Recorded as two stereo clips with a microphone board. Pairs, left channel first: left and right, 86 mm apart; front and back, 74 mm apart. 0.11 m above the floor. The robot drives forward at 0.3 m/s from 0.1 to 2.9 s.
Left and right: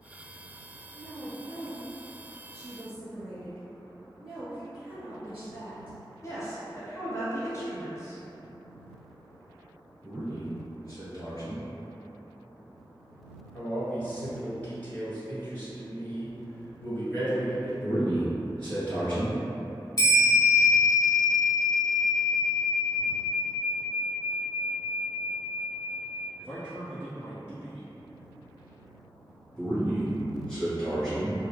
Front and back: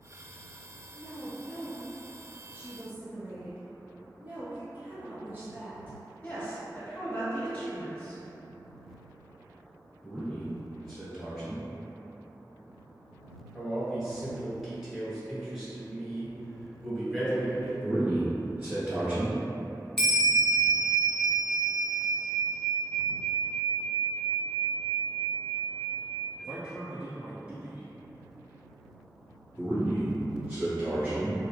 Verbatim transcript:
Yes, but how about the instruments? Read, said Tarzan. How all these simple details interested me will be readily. Read, said Tarzan. If I turn again my duty. Read, said Tarzan.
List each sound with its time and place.
0.9 s a woman speaking: 95° right, 1.2 m; by 6.0 s 145° right, 1.3 m
6.2 s a woman speaking: 70° left, 1.4 m
10.0 s a man speaking: 90° left, 1.7 m
13.5 s a man speaking: 110° left, 1.2 m
17.8 s a man speaking: 150° left, 1.4 m
20.0 s a bell: 80° left, 0.6 m
26.4 s a man speaking: 120° right, 1.3 m
29.6 s a man speaking: 165° left, 1.4 m